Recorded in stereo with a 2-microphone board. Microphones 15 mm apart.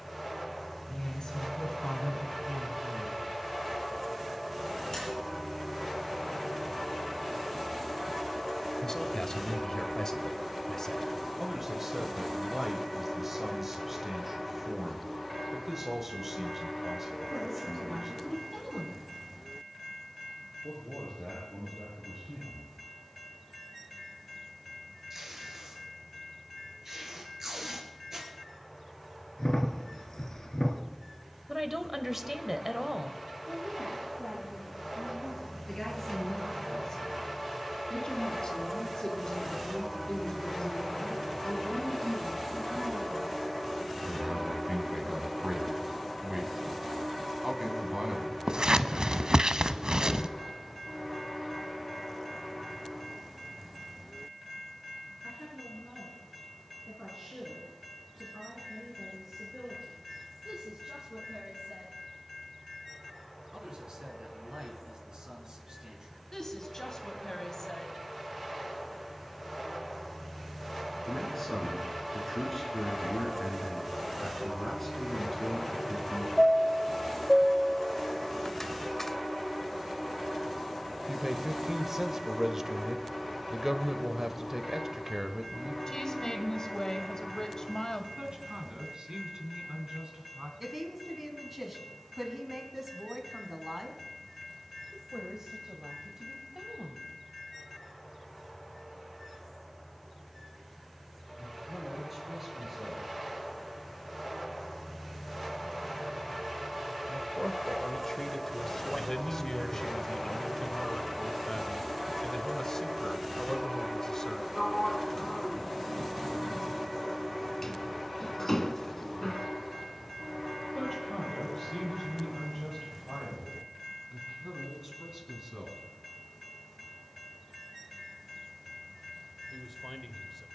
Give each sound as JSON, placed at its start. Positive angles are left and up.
{"t": 0.9, "sound": "a woman speaking", "side_deg": 55, "distance_m": 3.0}
{"t": 4.9, "sound": "tapping", "side_deg": 15, "distance_m": 9.5}
{"t": 8.8, "sound": "a man speaking", "side_deg": 40, "distance_m": 1.3}
{"t": 11.4, "sound": "a man speaking", "side_deg": -15, "distance_m": 1.6}
{"t": 17.1, "sound": "a woman speaking", "side_deg": -5, "distance_m": 10.0}
{"t": 20.6, "sound": "a man speaking", "side_deg": 10, "distance_m": 5.0}
{"t": 25.1, "sound": "tape being pulled", "side_deg": -25, "distance_m": 4.5}
{"t": 29.4, "sound": "a crack", "side_deg": 30, "distance_m": 1.9}
{"t": 31.5, "sound": "a woman speaking", "side_deg": -25, "distance_m": 1.2}
{"t": 33.5, "sound": "a woman speaking", "side_deg": -35, "distance_m": 7.5}
{"t": 35.7, "sound": "a woman speaking", "side_deg": 15, "distance_m": 5.5}
{"t": 37.9, "sound": "a woman speaking", "side_deg": 40, "distance_m": 3.5}
{"t": 44.0, "sound": "a man speaking", "side_deg": -30, "distance_m": 3.0}
{"t": 48.5, "sound": "scissors", "side_deg": -80, "distance_m": 0.6}
{"t": 55.2, "sound": "a woman speaking", "side_deg": -10, "distance_m": 4.0}
{"t": 60.5, "sound": "a woman speaking", "side_deg": -65, "distance_m": 3.0}
{"t": 63.5, "sound": "a man speaking", "side_deg": -65, "distance_m": 4.0}
{"t": 66.3, "sound": "a woman speaking", "side_deg": 35, "distance_m": 2.5}
{"t": 71.1, "sound": "a man speaking", "side_deg": -5, "distance_m": 4.0}
{"t": 76.4, "sound": "a chime", "side_deg": 25, "distance_m": 0.6}
{"t": 81.1, "sound": "a man speaking", "side_deg": -30, "distance_m": 0.9}
{"t": 85.9, "sound": "a woman speaking", "side_deg": 45, "distance_m": 1.8}
{"t": 88.2, "sound": "a man speaking", "side_deg": -65, "distance_m": 3.5}
{"t": 90.6, "sound": "a woman speaking", "side_deg": -25, "distance_m": 2.0}
{"t": 94.9, "sound": "a woman speaking", "side_deg": -45, "distance_m": 1.7}
{"t": 101.4, "sound": "a man speaking", "side_deg": -25, "distance_m": 6.0}
{"t": 107.1, "sound": "a man speaking", "side_deg": 25, "distance_m": 1.0}
{"t": 109.0, "sound": "a man speaking", "side_deg": 30, "distance_m": 1.1}
{"t": 114.5, "sound": "a sliding door", "side_deg": 35, "distance_m": 0.9}
{"t": 120.8, "sound": "a man speaking", "side_deg": 0, "distance_m": 10.0}
{"t": 124.1, "sound": "a man speaking", "side_deg": -20, "distance_m": 3.5}
{"t": 129.5, "sound": "a man speaking", "side_deg": 5, "distance_m": 1.1}